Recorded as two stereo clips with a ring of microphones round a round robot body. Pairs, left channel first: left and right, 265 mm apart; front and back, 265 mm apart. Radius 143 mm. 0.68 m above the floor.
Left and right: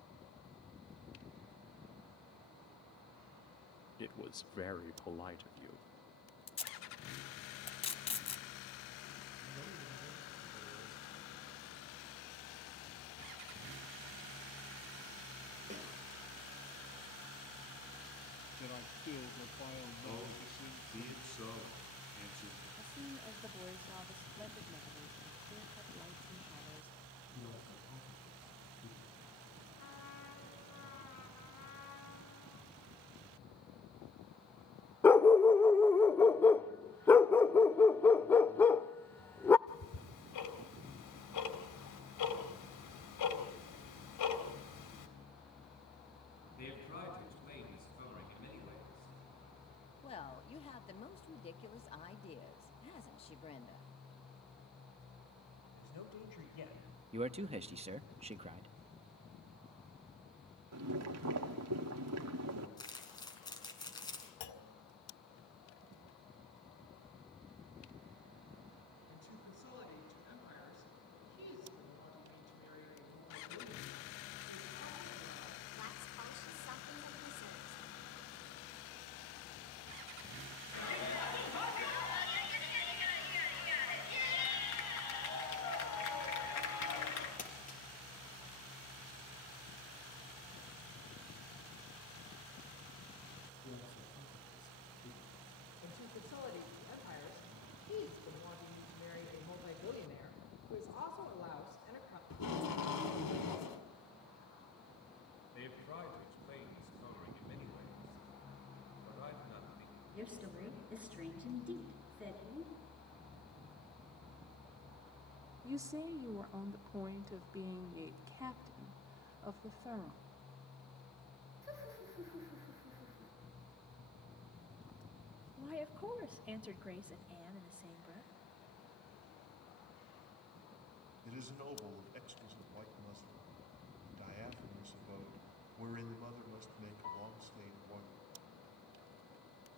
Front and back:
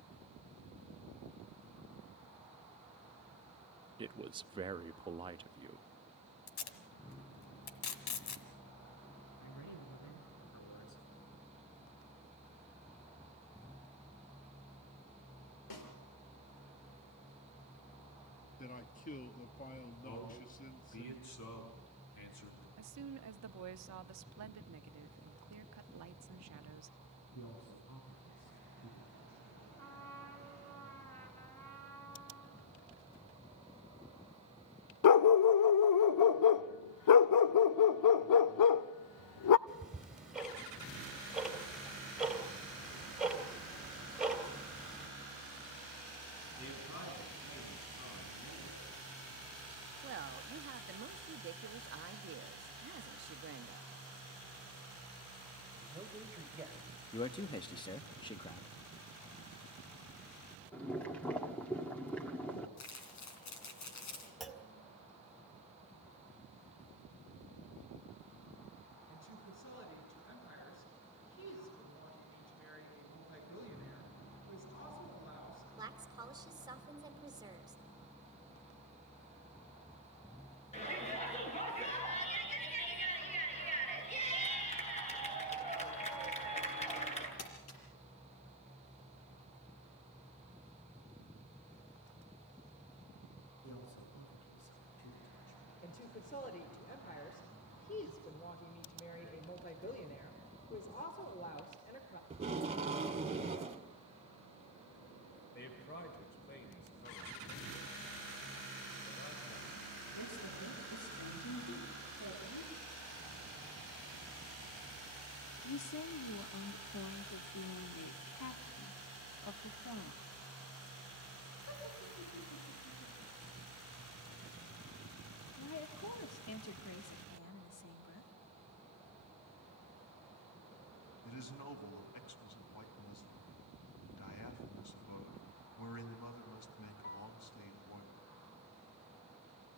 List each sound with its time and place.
4.0 s a man speaking: 140° left, 0.5 m
6.5 s tape being pulled: 20° left, 1.9 m
9.4 s a man speaking: 15° left, 7.5 m
15.7 s a snare drum: 25° right, 4.5 m
18.6 s a man speaking: 50° left, 1.0 m
20.0 s a man speaking: 5° left, 6 m
22.8 s a woman speaking: 175° right, 0.9 m
27.4 s a man speaking: 15° left, 6 m
29.8 s a trumpet: 80° left, 5 m
35.0 s a dog barking: 5° left, 0.6 m
39.7 s ticking: 90° left, 4 m
46.6 s a man speaking: 35° left, 7.5 m
50.0 s a woman speaking: 155° left, 1.0 m
55.7 s a man speaking: 105° left, 3 m
57.1 s a man speaking: 55° right, 0.7 m
60.7 s boiling: 85° right, 1.3 m
62.8 s crumpling: 15° left, 4.5 m
64.4 s a clunk: 90° left, 1.9 m
69.1 s a woman speaking: 45° left, 9.5 m
75.8 s a woman speaking: 105° left, 2.5 m
80.7 s a shout: 65° left, 9 m
87.4 s crumpling: 30° left, 6 m
93.6 s a man speaking: 25° left, 10 m
95.8 s a woman speaking: 60° left, 3 m
102.3 s tape being pulled: 115° left, 2.5 m
105.5 s a man speaking: 50° left, 4 m
110.1 s a woman speaking: 5° right, 10 m
115.6 s a woman speaking: 15° right, 1.4 m
121.6 s laughter: 15° right, 6 m
125.6 s a woman speaking: 5° right, 1.8 m
131.2 s a man speaking: 30° right, 3 m
137.0 s a piano: 50° left, 1.1 m